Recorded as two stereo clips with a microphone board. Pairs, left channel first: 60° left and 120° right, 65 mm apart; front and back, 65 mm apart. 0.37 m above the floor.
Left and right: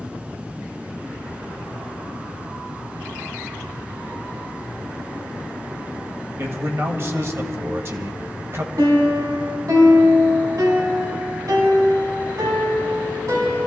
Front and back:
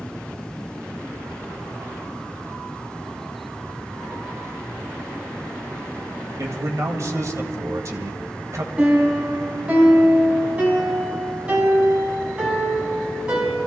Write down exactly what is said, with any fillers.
It renounces authority. Cut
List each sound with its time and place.
6.4 s a man speaking: 155° right, 1.7 m
8.8 s a piano: 110° right, 3.5 m